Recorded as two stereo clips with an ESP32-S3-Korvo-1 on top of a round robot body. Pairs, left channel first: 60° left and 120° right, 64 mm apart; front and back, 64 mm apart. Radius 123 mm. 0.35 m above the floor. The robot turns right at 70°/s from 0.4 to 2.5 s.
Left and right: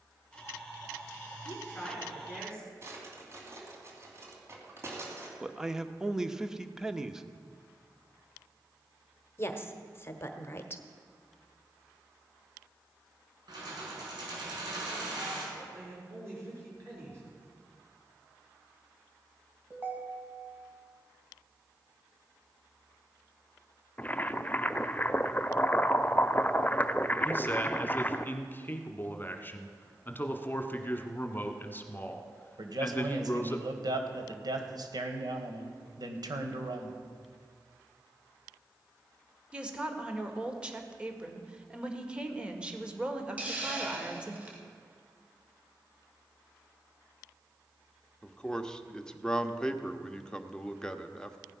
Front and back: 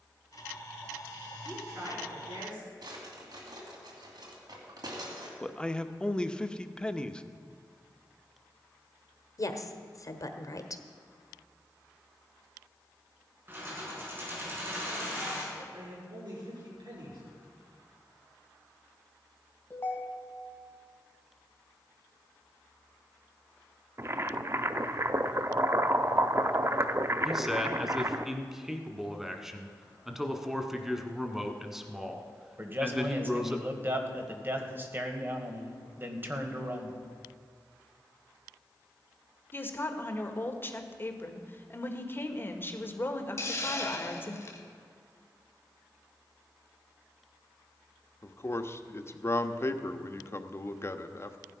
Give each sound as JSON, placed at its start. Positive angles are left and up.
{"t": 1.4, "sound": "a woman speaking", "azimuth_deg": 115, "distance_m": 7.0}
{"t": 2.8, "sound": "a drawer", "azimuth_deg": -170, "distance_m": 2.5}
{"t": 5.4, "sound": "a man speaking", "azimuth_deg": -50, "distance_m": 0.9}
{"t": 9.4, "sound": "a woman speaking", "azimuth_deg": 15, "distance_m": 1.4}
{"t": 13.5, "sound": "keys jangling", "azimuth_deg": -120, "distance_m": 4.5}
{"t": 15.6, "sound": "a man speaking", "azimuth_deg": -170, "distance_m": 6.0}
{"t": 19.7, "sound": "a ringtone", "azimuth_deg": -55, "distance_m": 2.5}
{"t": 24.0, "sound": "boiling", "azimuth_deg": 130, "distance_m": 0.6}
{"t": 27.2, "sound": "a man speaking", "azimuth_deg": 100, "distance_m": 1.4}
{"t": 32.6, "sound": "a man speaking", "azimuth_deg": -125, "distance_m": 2.0}
{"t": 39.5, "sound": "a woman speaking", "azimuth_deg": -50, "distance_m": 1.9}
{"t": 43.4, "sound": "a hiss", "azimuth_deg": -50, "distance_m": 2.0}
{"t": 48.2, "sound": "a man speaking", "azimuth_deg": -15, "distance_m": 1.1}